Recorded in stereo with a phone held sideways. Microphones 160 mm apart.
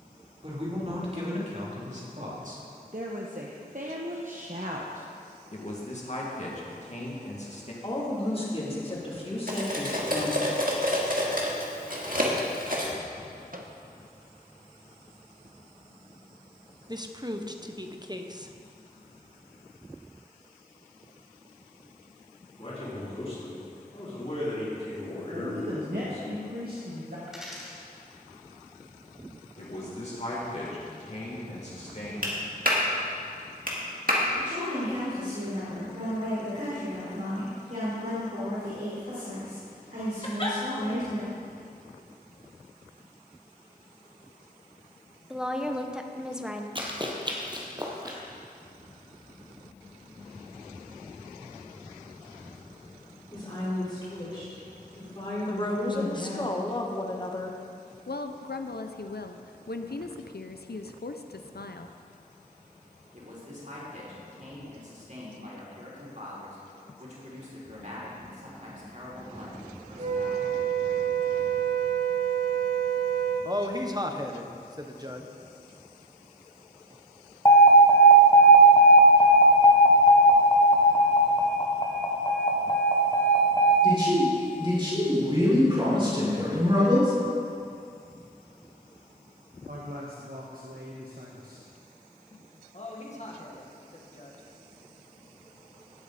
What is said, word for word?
But we will not give an account of his thoughts. There was a family shout. It was this high pitch of pain and sustain. All the blue skins except a few sentries. This proved to be the case. Watching him closely, I was aware that he became a warrior. The next increase in that. It was this high pitch of pain and sustain. The lawyer looked up from his writing. His eyelids twitched. The fire rose and skull love one another. Well, grumble as he will, when Venus appears, he is forced to smile. It was this high pitch of pain and sustained by our Puritan fathers, which produced a dramatic and sometimes terrible harmony of personality. Oh, he's hot-headed, said the judge. Did she, did she really promise to marry him, Ruggles? Our glass box lay in silence. Oh, he's hot-headed, said the judge.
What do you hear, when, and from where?
0.4 s a man speaking: 40° right (ahead or behind), 3.5 m; by 2.6 s 55° right (ahead or behind), 2.5 m
2.9 s a woman speaking: 55° right (ahead or behind), 0.9 m
5.5 s a man speaking: 45° left (ahead or behind), 2 m
7.8 s a woman speaking: 40° left (ahead or behind), 3 m
9.5 s cutlery clinking: 60° right (ahead or behind), 1.6 m
13.5 s a microwave: 60° right (ahead or behind), 0.9 m
16.9 s a woman speaking: 25° right (ahead or behind), 0.8 m
22.6 s a man speaking: 40° left (ahead or behind), 4 m
25.3 s a man speaking: 80° right, 1.9 m
27.3 s a dropped coin: centre (ahead or behind), 3 m
29.6 s a man speaking: 50° left (ahead or behind), 4.5 m
32.2 s a clap: 65° right (ahead or behind), 2 m
34.4 s a woman speaking: 60° right (ahead or behind), 4 m
40.2 s a giggle: 35° left (ahead or behind), 1.6 m
45.3 s a woman speaking: 5° right (ahead or behind), 0.9 m
46.8 s running footsteps: 30° right (ahead or behind), 1.8 m; by 48.2 s 25° right (ahead or behind), 2.5 m
53.3 s a woman speaking: 30° left (ahead or behind), 4.5 m
55.5 s a woman speaking: 30° left (ahead or behind), 1.4 m
58.1 s a woman speaking: 85° left, 0.6 m
63.1 s a man speaking: 50° right (ahead or behind), 3.5 m
70.0 s a flute: 75° right (ahead or behind), 3 m
73.5 s a man speaking: 25° right (ahead or behind), 1.0 m
77.5 s an alarm: 20° left (ahead or behind), 1.5 m
83.8 s a man speaking: 30° right (ahead or behind), 5 m
89.7 s a man speaking: 65° right (ahead or behind), 1.2 m
92.7 s a man speaking: 45° left (ahead or behind), 1.8 m